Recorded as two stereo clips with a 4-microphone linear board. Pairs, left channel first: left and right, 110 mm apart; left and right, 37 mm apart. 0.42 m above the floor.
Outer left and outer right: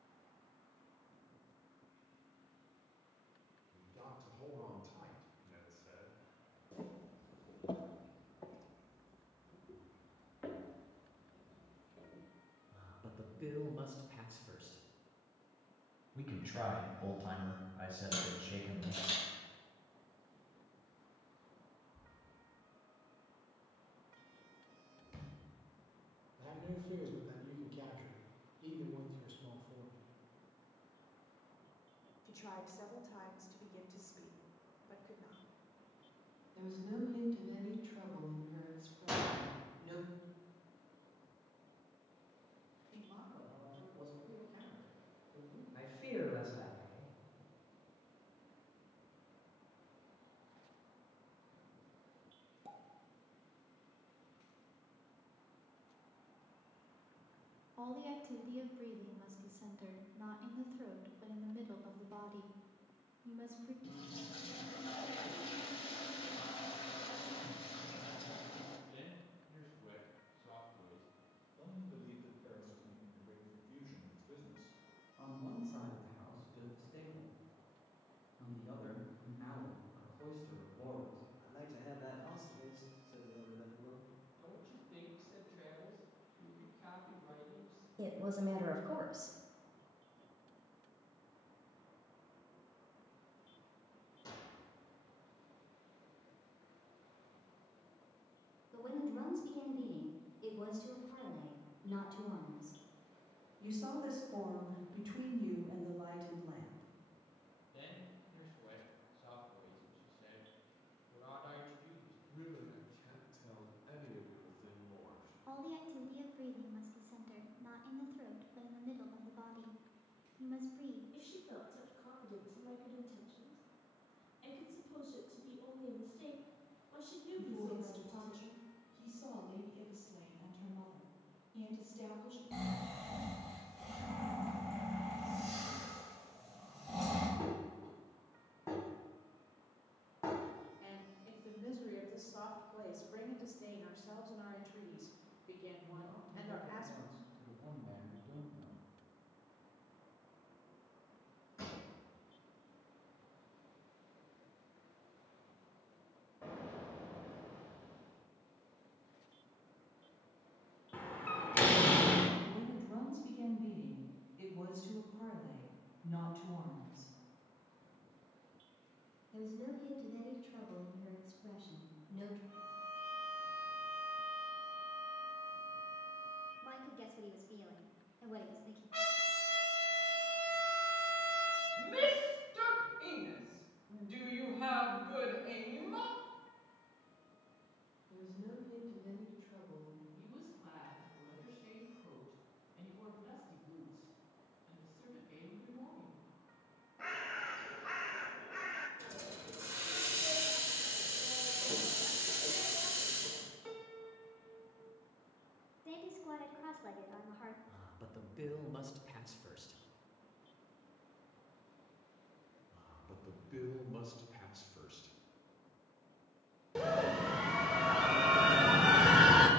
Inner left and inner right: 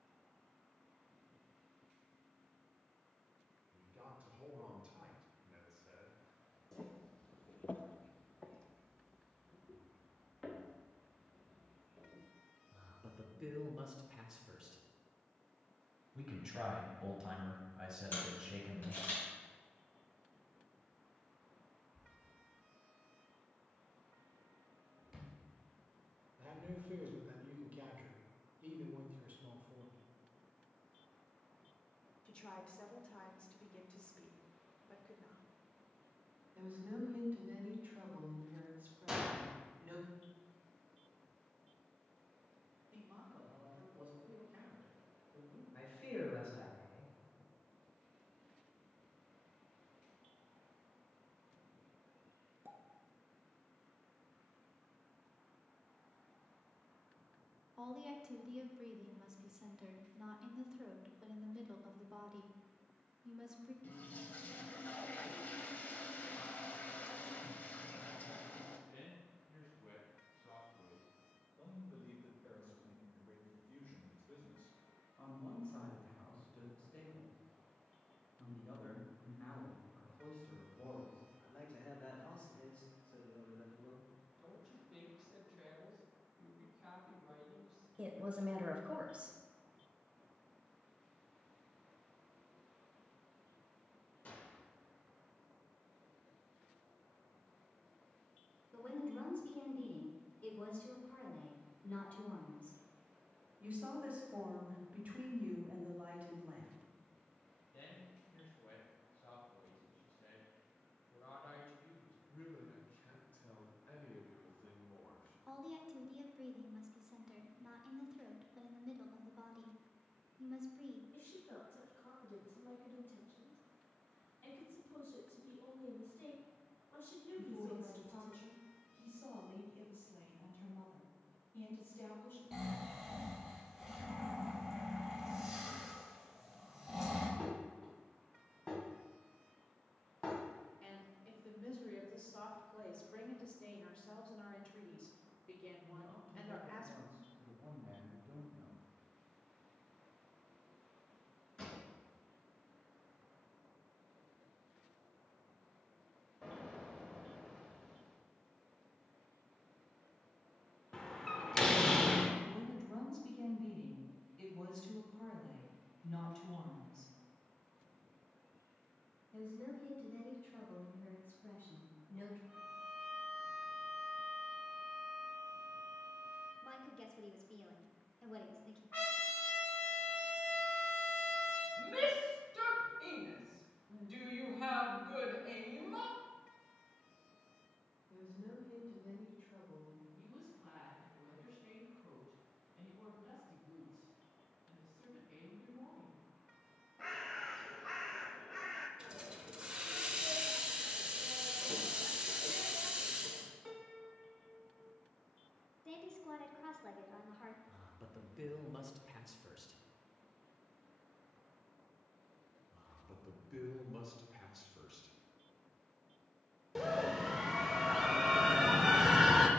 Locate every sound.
3.7 s a man speaking: 45° right (ahead or behind), 2.5 m; by 6.6 s 10° left (ahead or behind), 3.5 m
6.7 s footsteps: 15° left (ahead or behind), 1.1 m; by 12.2 s 10° left (ahead or behind), 4.5 m
12.7 s a man speaking: 15° right (ahead or behind), 0.9 m
16.1 s a man speaking: 15° right (ahead or behind), 2.5 m
18.1 s a camera shutter: 60° left (ahead or behind), 3.5 m
21.9 s a thud: 5° right (ahead or behind), 2.5 m
26.4 s a man speaking: 50° right (ahead or behind), 1.3 m
32.2 s a woman speaking: 30° left (ahead or behind), 0.9 m
36.5 s a woman speaking: 50° right (ahead or behind), 2 m
39.1 s a gunshot: 5° right (ahead or behind), 2 m
42.9 s a man speaking: 50° right (ahead or behind), 1.9 m
45.7 s a man speaking: 45° left (ahead or behind), 1.9 m
52.6 s a pop: 80° right, 1.0 m
57.8 s a woman speaking: 20° right (ahead or behind), 1.0 m
63.8 s a toilet flushing: 55° left (ahead or behind), 0.7 m
68.9 s a man speaking: 70° left (ahead or behind), 3 m
71.5 s a man speaking: 40° left (ahead or behind), 2.5 m
75.2 s a man speaking: 30° left (ahead or behind), 2.5 m
81.4 s a man speaking: 35° left (ahead or behind), 2 m
84.4 s a woman speaking: 5° left (ahead or behind), 3 m
88.0 s a woman speaking: 35° right (ahead or behind), 1.2 m
94.2 s a gunshot: 40° left (ahead or behind), 1.0 m
98.7 s a woman speaking: 40° left (ahead or behind), 1.7 m
103.6 s a woman speaking: 45° right (ahead or behind), 2 m
107.7 s a man speaking: 60° left (ahead or behind), 2.5 m
112.3 s a man speaking: 45° left (ahead or behind), 1.9 m
115.5 s a woman speaking: 15° right (ahead or behind), 1.0 m
121.1 s a woman speaking: 70° left (ahead or behind), 3 m
127.4 s a woman speaking: 65° left (ahead or behind), 2.5 m
132.5 s snoring: 5° right (ahead or behind), 2 m
137.4 s dishes clattering: 25° left (ahead or behind), 2 m
140.8 s a woman speaking: 30° left (ahead or behind), 1.4 m
145.9 s a man speaking: 65° right (ahead or behind), 1.7 m
151.6 s a pop: 30° left (ahead or behind), 3 m
156.4 s an explosion: 20° left (ahead or behind), 1.5 m
160.9 s a door slam: 15° left (ahead or behind), 0.7 m
162.4 s a woman speaking: 20° left (ahead or behind), 2 m
169.3 s a woman speaking: 60° left (ahead or behind), 3 m
172.5 s a violin: 25° right (ahead or behind), 1.2 m
176.6 s a woman speaking: 20° left (ahead or behind), 0.8 m
178.9 s a trumpet: 70° left (ahead or behind), 3 m
181.8 s a shout: 10° right (ahead or behind), 2 m
188.1 s a woman speaking: 45° left (ahead or behind), 1.6 m
190.2 s a woman speaking: centre (ahead or behind), 3 m
197.0 s a bird: 5° left (ahead or behind), 0.6 m
199.0 s a hiss: 25° right (ahead or behind), 0.9 m
203.7 s a piano: 5° right (ahead or behind), 0.8 m
205.8 s a woman speaking: 20° left (ahead or behind), 0.9 m
207.7 s a man speaking: centre (ahead or behind), 0.8 m
212.7 s a man speaking: centre (ahead or behind), 1.3 m
216.8 s a scream: 5° right (ahead or behind), 1.0 m